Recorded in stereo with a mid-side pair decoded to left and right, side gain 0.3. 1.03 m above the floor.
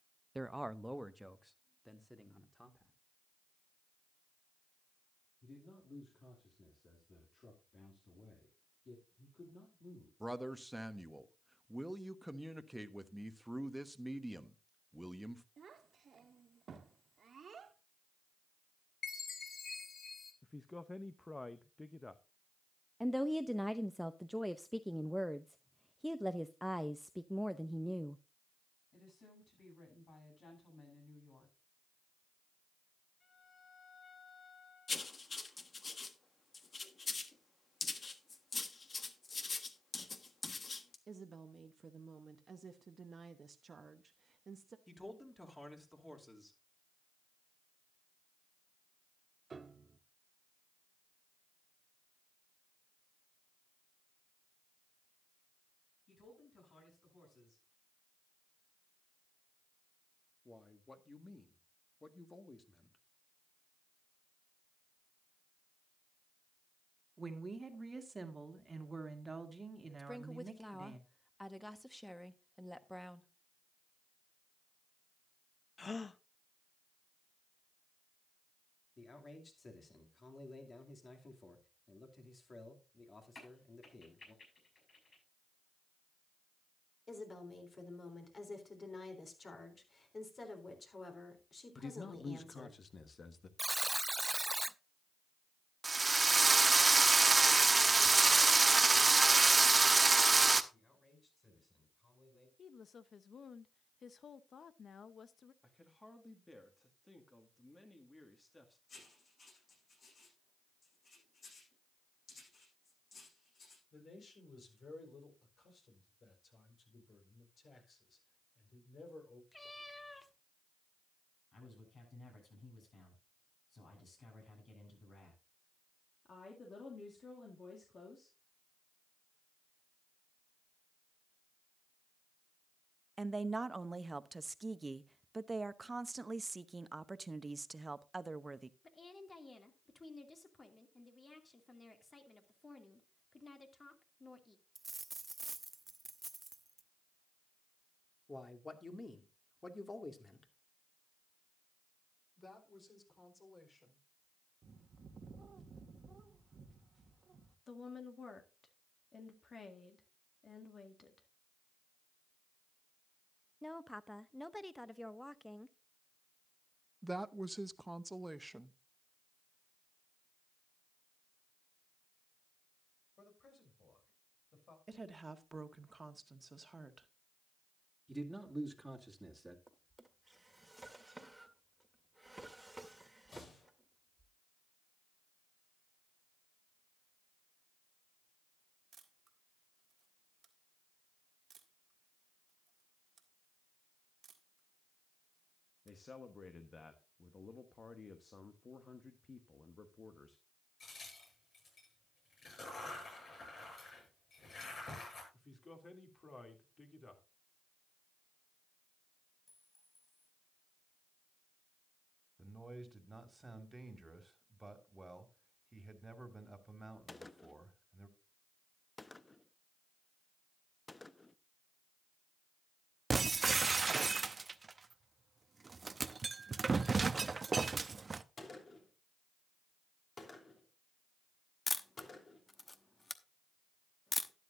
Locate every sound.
0.3 s a man speaking: 20° right, 0.5 m; by 2.9 s 10° left, 2.5 m
5.4 s a man speaking: 55° left, 2.5 m
10.2 s a man speaking: 5° right, 1.2 m
15.6 s a child speaking: 65° right, 1.2 m
19.0 s a chime: 70° left, 1.9 m
20.4 s a man speaking: 25° left, 0.7 m
23.0 s a woman speaking: straight ahead, 0.6 m
28.9 s a woman speaking: 65° left, 9 m
33.2 s a violin: 70° left, 9 m
34.9 s writing: 45° left, 1.4 m
41.1 s a woman speaking: 55° right, 1.0 m
44.9 s a man speaking: 15° left, 3 m
49.5 s a piano: 50° right, 1.1 m
56.1 s a man speaking: 70° left, 9 m
60.5 s a man speaking: 35° left, 1.8 m
67.2 s a woman speaking: 40° right, 1.9 m
70.0 s a woman speaking: 5° left, 1.4 m
75.8 s a gasp: 45° left, 0.8 m
79.0 s a man speaking: 45° left, 2.5 m
83.3 s a crack: 60° left, 6.5 m
87.1 s a woman speaking: 45° left, 3.5 m
91.8 s a man speaking: 60° left, 1.3 m
93.6 s a buzzer: 15° right, 0.6 m
95.8 s a drill: 35° right, 1.1 m
100.7 s a man speaking: 30° left, 6.5 m
102.6 s a woman speaking: 65° left, 0.8 m
105.6 s a man speaking: 25° left, 1.9 m
108.9 s writing: 65° left, 8.5 m
113.9 s a man speaking: 65° left, 4.5 m
119.5 s a cat meowing: 25° left, 1.8 m
121.5 s a man speaking: 65° left, 9 m
126.2 s a woman speaking: 65° left, 2.5 m
133.2 s a woman speaking: 30° right, 0.8 m
138.8 s a woman speaking: 40° left, 2.5 m
144.8 s a dropped coin: 30° right, 0.8 m
148.3 s a man speaking: 35° left, 2.5 m
152.4 s a woman speaking: 45° left, 4 m
154.6 s a bird: 60° right, 1.4 m
157.7 s a woman speaking: 55° left, 1.8 m
163.6 s a woman speaking: 10° left, 0.8 m
167.0 s a woman speaking: 15° right, 0.8 m
173.2 s a man speaking: 60° left, 4 m
174.9 s a woman speaking: 35° right, 1.6 m
178.1 s a man speaking: 10° right, 2 m
179.7 s a drawer: 15° right, 1.9 m
183.3 s a gunshot: 60° left, 8.5 m
188.9 s a camera shutter: 70° right, 1.7 m
195.8 s a man speaking: 50° left, 1.2 m
200.8 s a crack: 65° left, 9 m
205.3 s a man speaking: 45° left, 3 m
209.5 s a clink: 40° left, 5.5 m
212.4 s a man speaking: 25° right, 2.5 m
217.1 s a gunshot: 30° left, 0.7 m
223.1 s breaking glass: 45° right, 0.7 m
228.4 s a gunshot: 50° left, 3 m
231.7 s a camera shutter: 30° left, 1.0 m